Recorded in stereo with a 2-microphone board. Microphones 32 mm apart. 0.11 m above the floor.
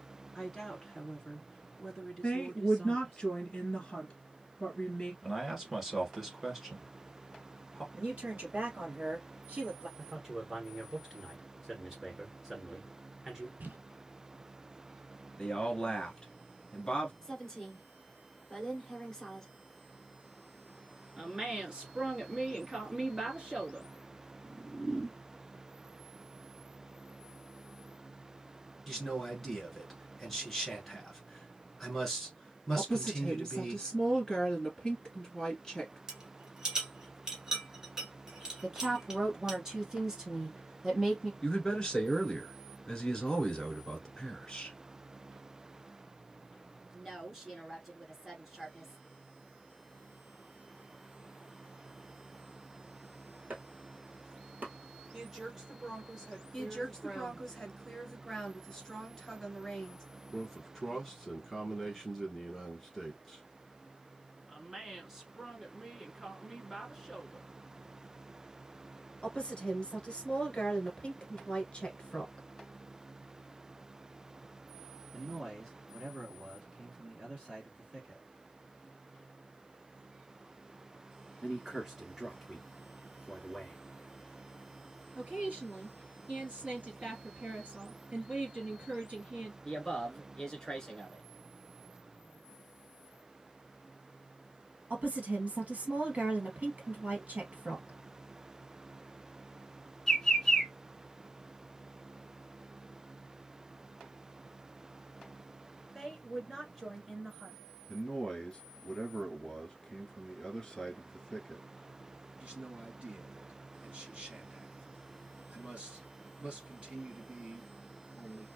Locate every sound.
0.3 s a woman speaking: 5° left (ahead or behind), 1.3 m; by 3.2 s 10° right (ahead or behind), 1.6 m
2.2 s a woman speaking: 20° left (ahead or behind), 1.2 m
5.2 s a man speaking: 10° right (ahead or behind), 1.4 m
7.9 s a man speaking: 40° right (ahead or behind), 1.8 m
10.0 s a man speaking: 10° right (ahead or behind), 1.4 m
13.6 s crumpling: 60° right (ahead or behind), 0.6 m
15.4 s a man speaking: 25° left (ahead or behind), 1.2 m
17.2 s a woman speaking: 15° left (ahead or behind), 1.1 m
21.2 s a woman speaking: 30° right (ahead or behind), 1.6 m
24.4 s a whoosh: 15° left (ahead or behind), 1.8 m
28.9 s a man speaking: 5° left (ahead or behind), 1.4 m
32.8 s a woman speaking: 10° left (ahead or behind), 1.5 m
36.1 s a rattle: 20° right (ahead or behind), 2 m
38.6 s a woman speaking: 20° right (ahead or behind), 1.1 m
41.4 s a man speaking: 20° left (ahead or behind), 1.2 m
46.9 s a woman speaking: 10° right (ahead or behind), 1.3 m
53.5 s chopping: 55° right (ahead or behind), 1.3 m
55.1 s a woman speaking: 10° right (ahead or behind), 1.7 m
56.5 s a woman speaking: 15° left (ahead or behind), 1.2 m
60.3 s a man speaking: 10° left (ahead or behind), 1.5 m
64.5 s a woman speaking: 10° right (ahead or behind), 1.1 m
69.2 s a woman speaking: 35° left (ahead or behind), 1.2 m
75.1 s a man speaking: 15° right (ahead or behind), 1.7 m
81.4 s a man speaking: 10° right (ahead or behind), 1.9 m
85.2 s a woman speaking: 45° right (ahead or behind), 2 m
89.7 s a man speaking: 15° left (ahead or behind), 1.3 m
94.9 s a woman speaking: 55° right (ahead or behind), 2.0 m
100.1 s a bird: 10° left (ahead or behind), 1.5 m
106.0 s a woman speaking: centre (ahead or behind), 1.3 m
107.9 s a man speaking: 10° left (ahead or behind), 1.3 m
112.4 s a man speaking: 45° right (ahead or behind), 1.8 m